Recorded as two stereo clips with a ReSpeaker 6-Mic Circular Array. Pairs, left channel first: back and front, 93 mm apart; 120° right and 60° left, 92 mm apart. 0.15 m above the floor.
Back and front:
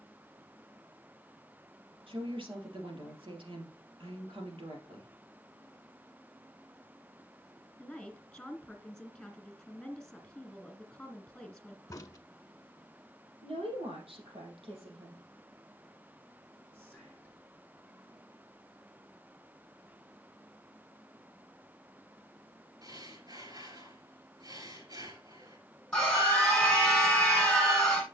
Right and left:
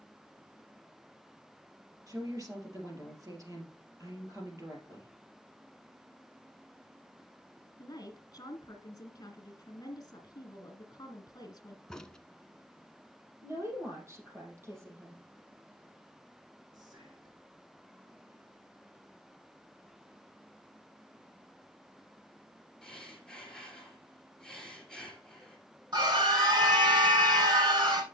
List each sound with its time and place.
2.1 s a woman speaking: 10° left, 3.5 m
7.8 s a woman speaking: 100° right, 2.0 m
11.9 s a crack: 160° left, 0.5 m
13.4 s a woman speaking: straight ahead, 4 m
16.7 s whispering: 100° left, 6 m
22.8 s breathing: 35° right, 3 m
25.9 s a scream: 100° left, 6 m